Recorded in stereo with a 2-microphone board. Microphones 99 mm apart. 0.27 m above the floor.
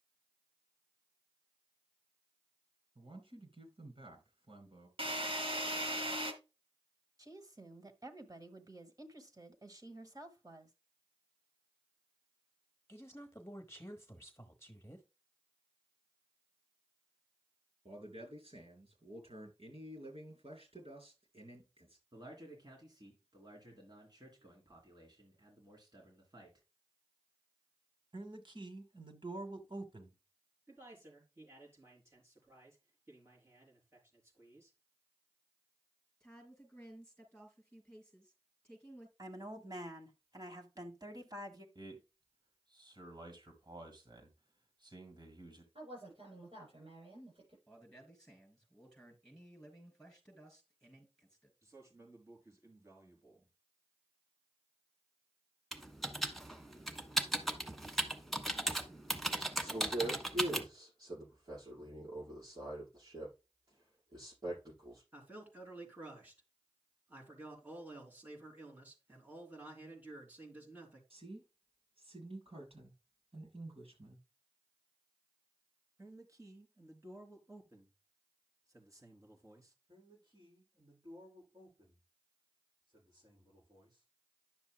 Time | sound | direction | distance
3.0 | a man speaking | 65° right (ahead or behind) | 3 m
5.0 | a drill | 65° right (ahead or behind) | 1.8 m
7.2 | a woman speaking | 35° right (ahead or behind) | 1.6 m
12.9 | a woman speaking | 25° left (ahead or behind) | 1.1 m
17.9 | a man speaking | 70° right (ahead or behind) | 5.5 m
22.1 | a man speaking | 45° right (ahead or behind) | 3 m
28.1 | a man speaking | 55° right (ahead or behind) | 1.6 m
30.7 | a man speaking | 25° right (ahead or behind) | 6 m
36.2 | a woman speaking | 10° left (ahead or behind) | 5.5 m
39.2 | a woman speaking | 40° right (ahead or behind) | 1.9 m
41.8 | a man speaking | 50° right (ahead or behind) | 1.9 m
45.8 | a woman speaking | 65° right (ahead or behind) | 8.5 m
47.7 | a man speaking | 10° left (ahead or behind) | 5 m
51.6 | a man speaking | 25° right (ahead or behind) | 5.5 m
55.7 | typing on a keyboard | centre (ahead or behind) | 1.1 m
59.6 | a man speaking | 45° right (ahead or behind) | 8.5 m
65.1 | a man speaking | 15° right (ahead or behind) | 3.5 m
71.1 | a woman speaking | 70° right (ahead or behind) | 6.5 m
76.0 | a man speaking | 30° right (ahead or behind) | 3.5 m
79.9 | a man speaking | 40° right (ahead or behind) | 9 m